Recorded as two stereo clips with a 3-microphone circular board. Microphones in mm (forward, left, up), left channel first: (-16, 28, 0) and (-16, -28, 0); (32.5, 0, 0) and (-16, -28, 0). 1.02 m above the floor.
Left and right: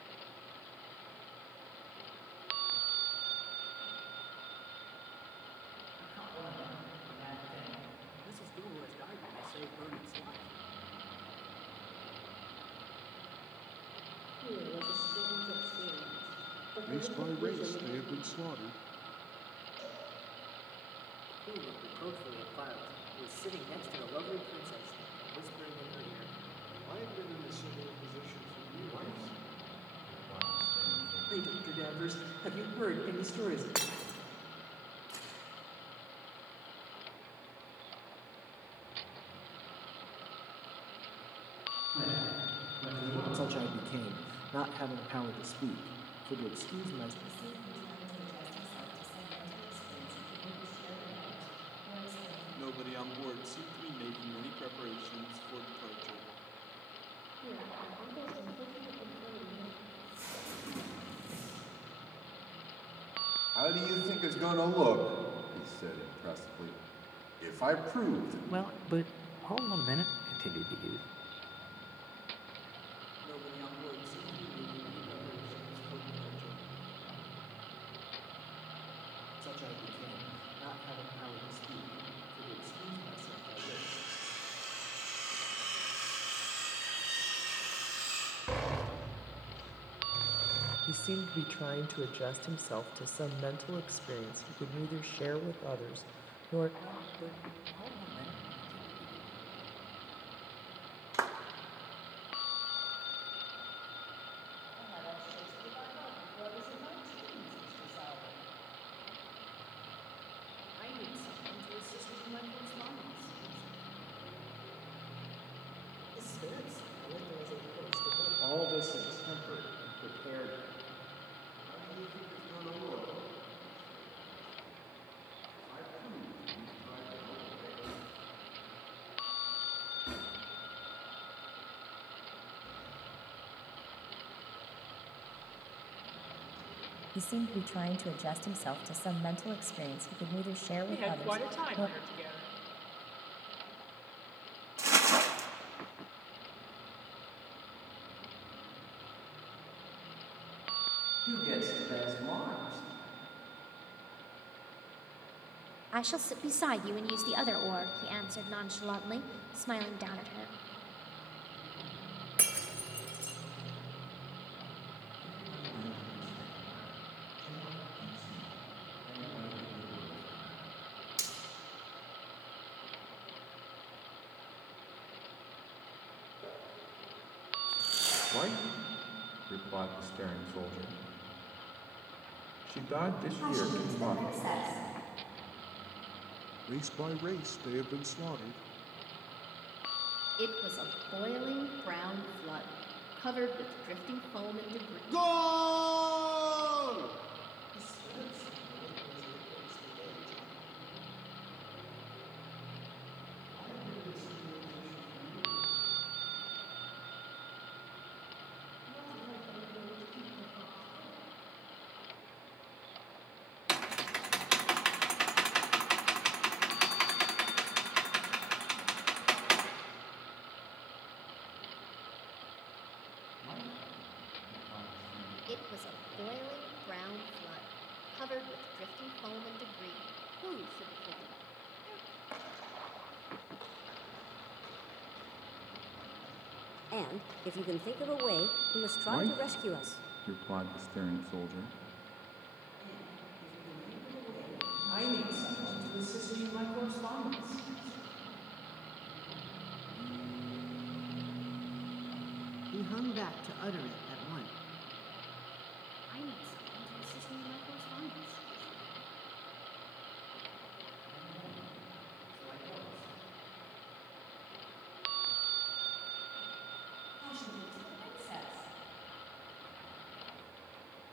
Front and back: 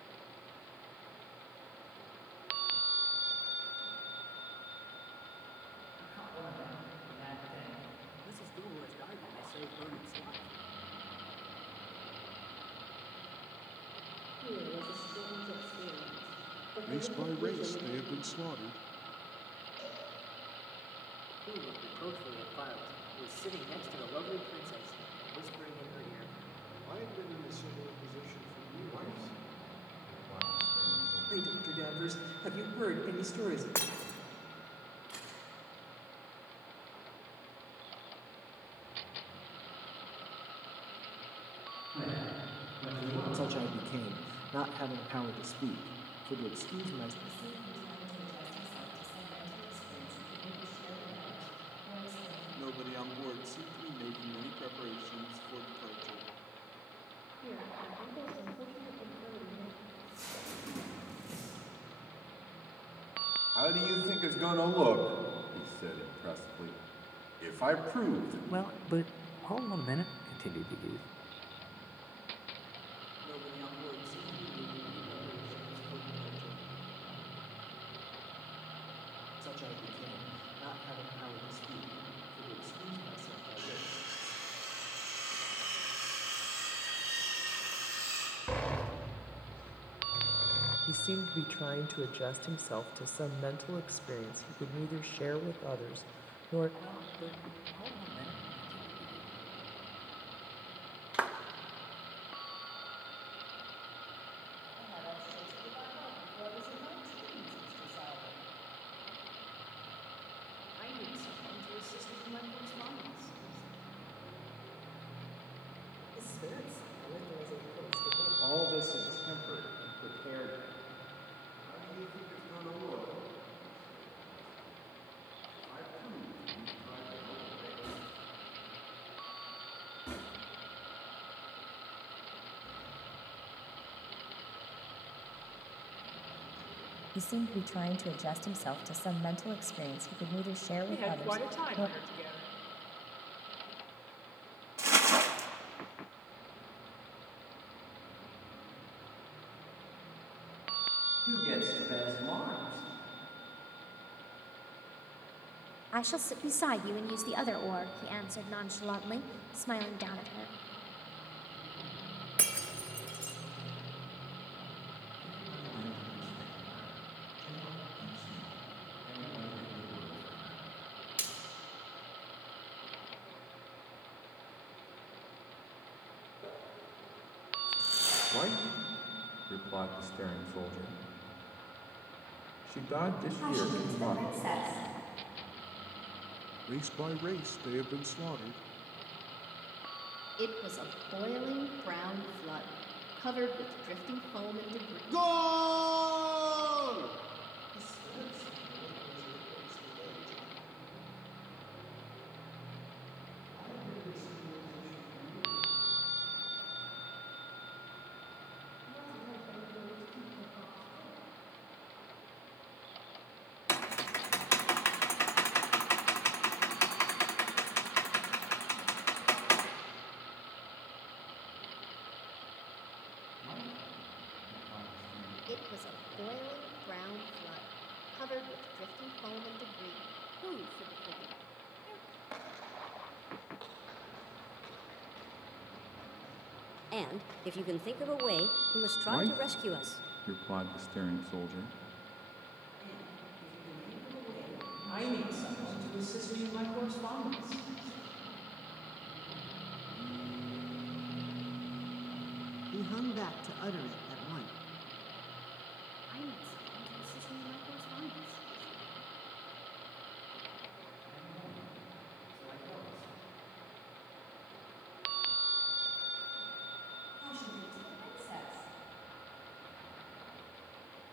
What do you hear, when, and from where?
6.0 s a man speaking: 130° right, 5.5 m
8.2 s a man speaking: 15° right, 1.3 m
14.4 s a woman speaking: 170° right, 3 m
16.9 s a man speaking: 60° right, 0.5 m
19.8 s a cowbell: 120° right, 7.5 m
21.3 s a man speaking: 45° right, 2 m
26.9 s a man speaking: 175° right, 2.5 m
28.9 s a man speaking: 165° right, 5.5 m
31.3 s a woman speaking: 160° right, 2.5 m
33.8 s breaking glass: 15° right, 1.8 m
35.1 s a camera shutter: 80° right, 9.5 m
41.9 s a man speaking: 145° right, 9 m
43.3 s a man speaking: 130° right, 1.3 m
47.2 s a woman speaking: 130° right, 8 m
52.5 s a man speaking: 175° right, 1.3 m
57.4 s a woman speaking: 85° right, 2 m
59.9 s tape being pulled: 145° right, 9.5 m
63.5 s a man speaking: 110° right, 1.8 m
68.5 s a man speaking: 25° left, 0.5 m
73.2 s a man speaking: 175° right, 2.5 m
79.4 s a man speaking: 135° right, 3.5 m
83.6 s cutlery clinking: 170° right, 6.5 m
88.5 s a sliding door: 15° right, 0.8 m
90.9 s a woman speaking: 60° left, 0.7 m
96.8 s a man speaking: 70° right, 3 m
101.1 s a clap: 90° right, 0.9 m
104.8 s a woman speaking: 165° left, 5.5 m
110.7 s a woman speaking: 40° right, 3.5 m
116.2 s a woman speaking: 100° right, 3.5 m
118.4 s a man speaking: 120° right, 1.7 m
121.6 s a man speaking: 100° right, 10 m
127.8 s knocking: 20° right, 1.1 m
132.7 s a sliding door: 125° right, 3 m
137.2 s a woman speaking: 45° left, 0.7 m
140.9 s a woman speaking: 15° right, 1.5 m
144.8 s crumpling: 120° right, 0.7 m
151.3 s a woman speaking: 100° right, 6.5 m
155.9 s a woman speaking: 20° right, 0.9 m
162.4 s breaking glass: 35° right, 1.8 m
165.2 s a man speaking: 65° right, 6.5 m
171.2 s frying: 95° right, 2 m
176.4 s crumpling: 175° left, 10 m
178.3 s a man speaking: 20° right, 1.7 m
183.4 s a woman speaking: 100° right, 9 m
186.7 s a man speaking: 110° right, 0.6 m
190.4 s a woman speaking: 150° right, 1.6 m
195.1 s a shout: 175° right, 1.0 m
197.7 s a woman speaking: 125° right, 5 m
203.6 s a man speaking: straight behind, 8.5 m
208.9 s a woman speaking: 110° right, 10 m
213.7 s typing on a keyboard: 10° right, 0.7 m
223.4 s a man speaking: 165° left, 6.5 m
225.5 s a woman speaking: straight ahead, 1.2 m
230.4 s a woman speaking: 15° right, 0.7 m
232.1 s footsteps: 145° right, 6.5 m; by 237.9 s 95° right, 11 m
236.9 s a woman speaking: 120° left, 0.5 m
239.1 s a man speaking: 60° right, 0.8 m
242.8 s a woman speaking: 115° right, 7.5 m
244.9 s a woman speaking: 65° right, 4.5 m
249.9 s a phone buzzing: 140° left, 1.1 m
252.7 s a man speaking: 25° left, 1.2 m
256.1 s a woman speaking: 160° left, 2.5 m
261.1 s a man speaking: 130° right, 7.5 m
267.2 s a woman speaking: 175° left, 7 m